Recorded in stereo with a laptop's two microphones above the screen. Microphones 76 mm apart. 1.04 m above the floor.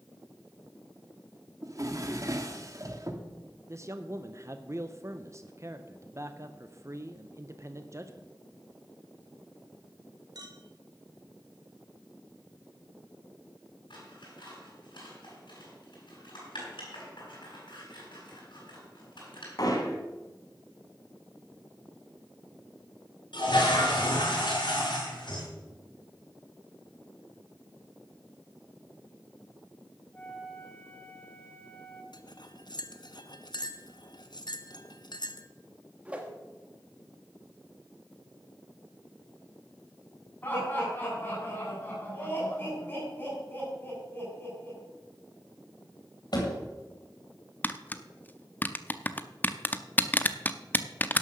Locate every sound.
1.6 s a drawer: 45° right (ahead or behind), 1.3 m
3.7 s a man speaking: 40° right (ahead or behind), 0.5 m
10.3 s a clink: 65° right (ahead or behind), 1.8 m
13.9 s scissors: 85° left, 6 m
19.6 s hammering: 55° left (ahead or behind), 2 m
23.3 s a toilet flushing: 80° left, 5 m
30.1 s a flute: 20° left (ahead or behind), 3 m
32.1 s cutlery clinking: 70° left (ahead or behind), 0.8 m
36.0 s a whoosh: 15° right (ahead or behind), 1.1 m
40.4 s laughter: 25° left (ahead or behind), 6.5 m
46.3 s a thud: 65° left (ahead or behind), 3 m
47.6 s tapping: 25° left (ahead or behind), 0.5 m